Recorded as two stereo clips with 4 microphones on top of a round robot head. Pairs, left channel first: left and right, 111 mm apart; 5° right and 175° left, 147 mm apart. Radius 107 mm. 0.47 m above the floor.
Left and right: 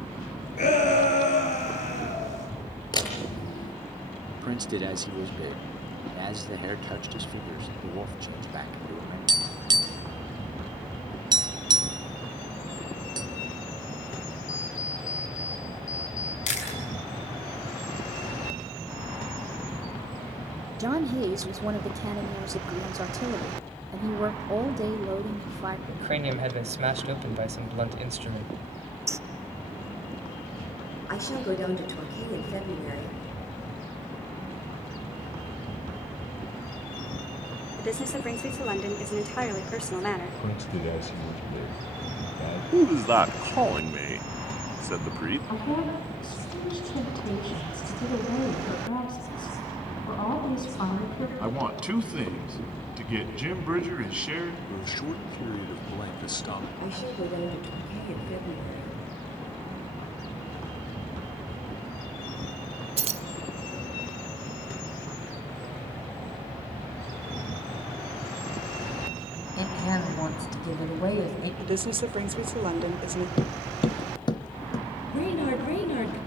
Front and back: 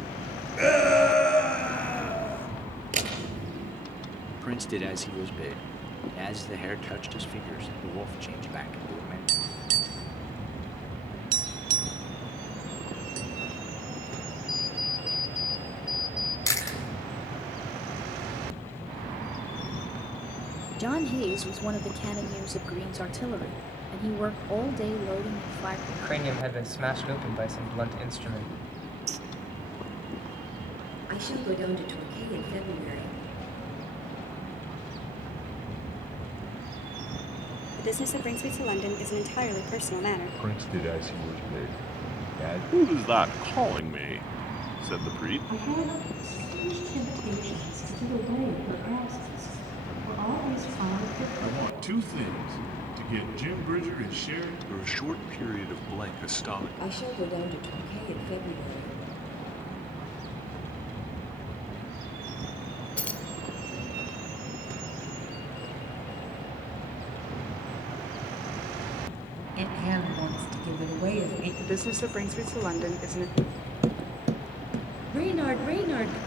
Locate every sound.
0.6 s a shout: 85° left, 9.5 m; by 2.5 s 75° left, 8 m
2.9 s a door slam: 140° left, 8 m
4.3 s a man speaking: 95° right, 1.3 m
9.3 s tapping: 140° right, 2.5 m
14.5 s an alarm clock: 60° left, 3.5 m
16.5 s chewing: 65° left, 6 m
20.8 s a woman speaking: 95° right, 1.3 m
25.9 s a man speaking: 100° right, 3 m
29.1 s a bird: 150° right, 1.1 m
31.1 s a woman speaking: 150° left, 8 m
37.8 s a woman speaking: 10° left, 1.6 m
40.2 s a man speaking: 95° left, 2 m
42.7 s a man speaking: 115° right, 0.8 m
45.5 s a woman speaking: 135° left, 6 m
51.4 s a man speaking: 170° right, 5.5 m
54.7 s a man speaking: 75° left, 1.3 m
56.8 s a woman speaking: 50° left, 9.5 m
63.0 s keys jangling: 85° right, 1.0 m
69.6 s a woman speaking: 145° left, 3.5 m
71.6 s a woman speaking: 100° right, 2 m
73.4 s footsteps: 30° left, 0.6 m; by 74.8 s 145° left, 1.7 m
75.1 s a woman speaking: 90° left, 7.5 m